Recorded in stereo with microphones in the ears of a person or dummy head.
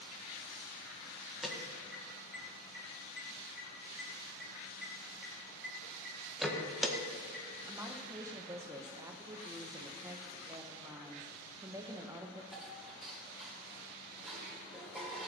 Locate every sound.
1.4 s an alarm: centre (ahead or behind), 1.7 m
7.7 s a woman speaking: 10° right (ahead or behind), 1.2 m
12.5 s dishes clattering: centre (ahead or behind), 3.5 m